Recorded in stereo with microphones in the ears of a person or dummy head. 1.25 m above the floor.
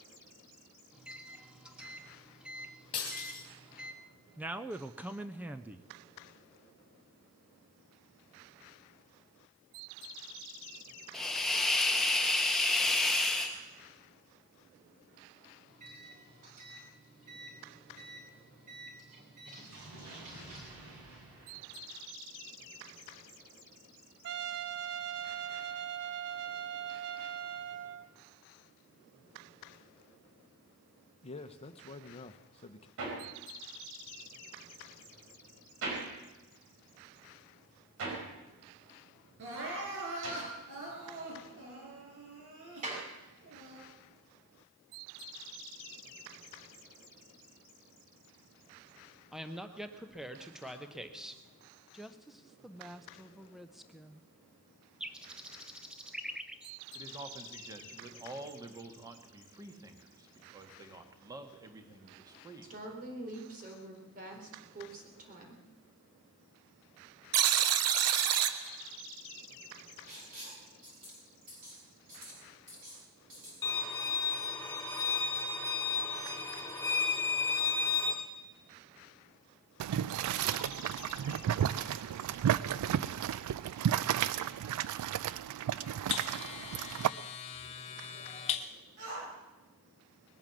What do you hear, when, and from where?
0.9 s a microwave: 5° right (ahead or behind), 1.5 m
2.9 s breaking glass: 30° left (ahead or behind), 3 m
4.4 s a man speaking: centre (ahead or behind), 0.5 m
11.1 s a hiss: 5° left (ahead or behind), 1.3 m
15.7 s a microwave: 35° right (ahead or behind), 3.5 m
19.6 s an explosion: 65° right (ahead or behind), 4.5 m
24.2 s a trumpet: 50° right (ahead or behind), 0.7 m
31.2 s a man speaking: 30° left (ahead or behind), 0.8 m
33.0 s hammering: 70° right (ahead or behind), 5.5 m
39.4 s crying: 65° right (ahead or behind), 7 m
42.8 s a clap: 35° right (ahead or behind), 6.5 m
49.3 s a woman speaking: centre (ahead or behind), 0.9 m
51.9 s a woman speaking: centre (ahead or behind), 0.8 m
55.0 s a bird: centre (ahead or behind), 0.7 m
57.0 s a man speaking: 15° right (ahead or behind), 1.7 m
62.6 s a woman speaking: 40° right (ahead or behind), 4 m
67.3 s a buzzer: 60° right (ahead or behind), 1.1 m
70.1 s writing: 40° right (ahead or behind), 6.5 m
73.6 s a violin: 15° left (ahead or behind), 3 m
79.8 s boiling: 80° right, 0.5 m
86.1 s a buzzer: 30° left (ahead or behind), 1.0 m
89.0 s a shout: 80° right, 5.5 m